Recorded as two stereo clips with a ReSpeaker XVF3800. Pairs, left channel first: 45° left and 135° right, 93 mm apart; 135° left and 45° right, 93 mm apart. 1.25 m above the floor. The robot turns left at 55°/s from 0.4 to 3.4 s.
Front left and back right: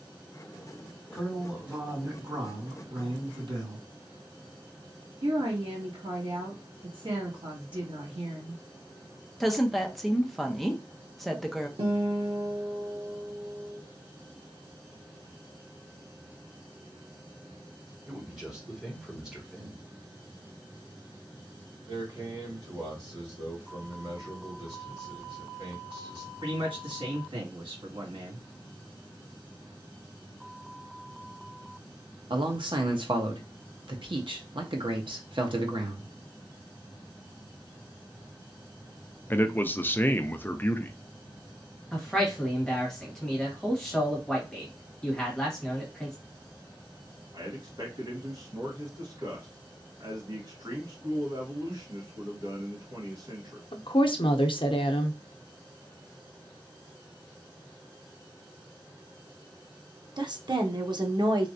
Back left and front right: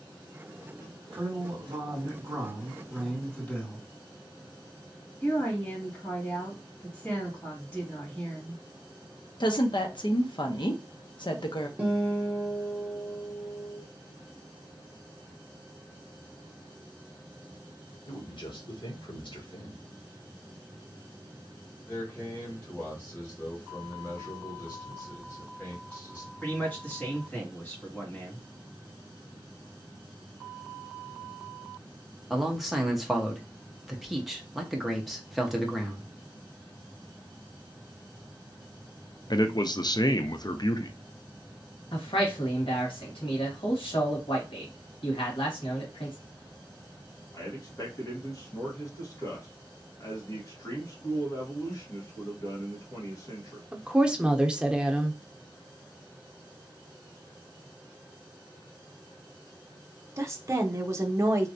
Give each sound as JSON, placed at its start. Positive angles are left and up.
{"t": 1.1, "sound": "a man speaking", "azimuth_deg": -30, "distance_m": 2.5}
{"t": 5.2, "sound": "a woman speaking", "azimuth_deg": -155, "distance_m": 2.5}
{"t": 9.4, "sound": "a woman speaking", "azimuth_deg": 135, "distance_m": 0.8}
{"t": 11.8, "sound": "a guitar", "azimuth_deg": -120, "distance_m": 1.5}
{"t": 18.1, "sound": "a man speaking", "azimuth_deg": 140, "distance_m": 1.8}
{"t": 21.9, "sound": "a man speaking", "azimuth_deg": -155, "distance_m": 2.0}
{"t": 26.4, "sound": "a man speaking", "azimuth_deg": -155, "distance_m": 2.5}
{"t": 32.3, "sound": "a man speaking", "azimuth_deg": -135, "distance_m": 1.0}
{"t": 39.3, "sound": "a man speaking", "azimuth_deg": 110, "distance_m": 0.5}
{"t": 41.9, "sound": "a man speaking", "azimuth_deg": 130, "distance_m": 1.6}
{"t": 47.3, "sound": "a man speaking", "azimuth_deg": -170, "distance_m": 2.0}
{"t": 53.7, "sound": "a woman speaking", "azimuth_deg": 35, "distance_m": 0.7}
{"t": 60.2, "sound": "a woman speaking", "azimuth_deg": -100, "distance_m": 0.8}